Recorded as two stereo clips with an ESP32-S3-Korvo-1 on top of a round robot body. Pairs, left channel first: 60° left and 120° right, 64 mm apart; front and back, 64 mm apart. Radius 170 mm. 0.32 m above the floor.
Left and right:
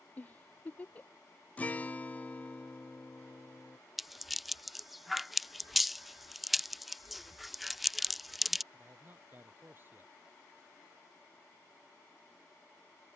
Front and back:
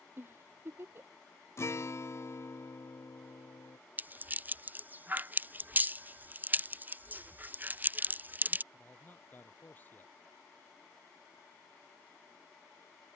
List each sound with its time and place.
0.2 s a giggle: 125° left
1.6 s a guitar: 5° left
4.0 s a rattle: 155° left
8.7 s a man speaking: 60° right